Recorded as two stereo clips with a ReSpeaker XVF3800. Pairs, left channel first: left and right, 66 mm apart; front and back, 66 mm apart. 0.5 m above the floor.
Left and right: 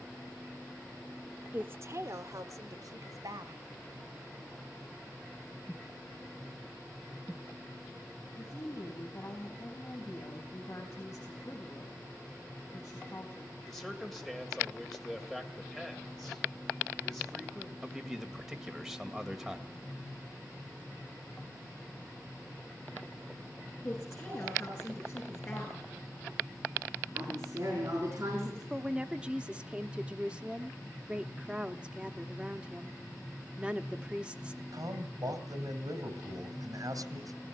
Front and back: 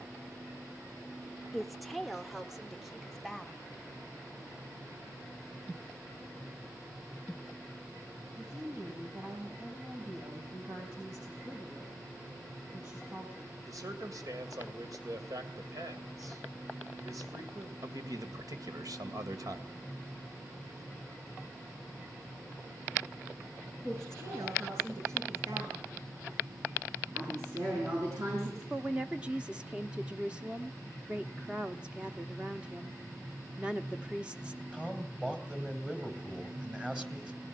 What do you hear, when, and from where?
1.5 s a woman speaking: 85° right, 0.7 m; by 3.6 s 90° right, 2 m
8.3 s a woman speaking: 140° left, 4 m
13.7 s a man speaking: 175° left, 2.5 m
17.8 s a man speaking: 175° right, 2.0 m
23.8 s a woman speaking: 140° left, 9.5 m
27.1 s a woman speaking: 140° right, 5 m
28.7 s a woman speaking: 135° right, 0.9 m
34.7 s a man speaking: 105° right, 2.5 m